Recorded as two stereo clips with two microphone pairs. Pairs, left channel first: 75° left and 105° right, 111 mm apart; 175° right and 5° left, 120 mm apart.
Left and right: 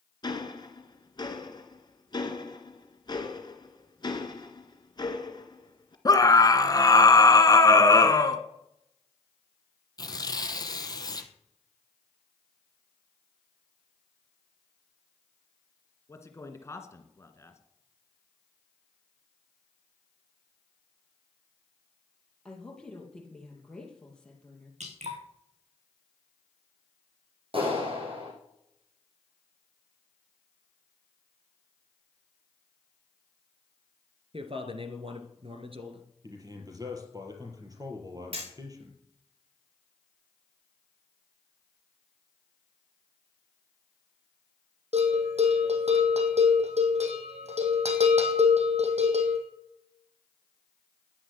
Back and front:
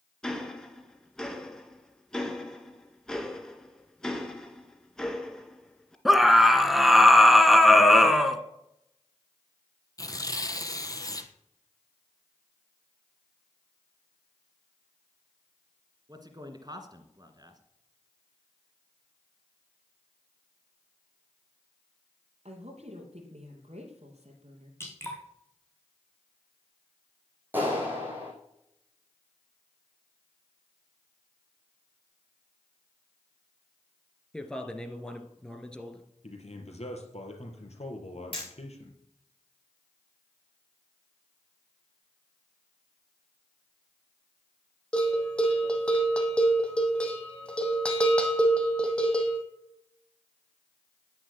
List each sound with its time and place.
0.2 s ticking: 105° left, 1.6 m
6.0 s a scream: 95° left, 1.5 m
10.0 s tearing paper: 130° left, 1.3 m
16.1 s a man speaking: 30° left, 2.0 m
22.4 s a woman speaking: 5° right, 3.5 m
24.8 s dripping: 105° right, 3.5 m
27.5 s a clap: 70° right, 7.5 m
34.3 s a man speaking: 90° right, 2 m
36.2 s a man speaking: 160° right, 3.5 m
38.3 s hammering: 130° right, 6.5 m
44.9 s a bell: 95° right, 3 m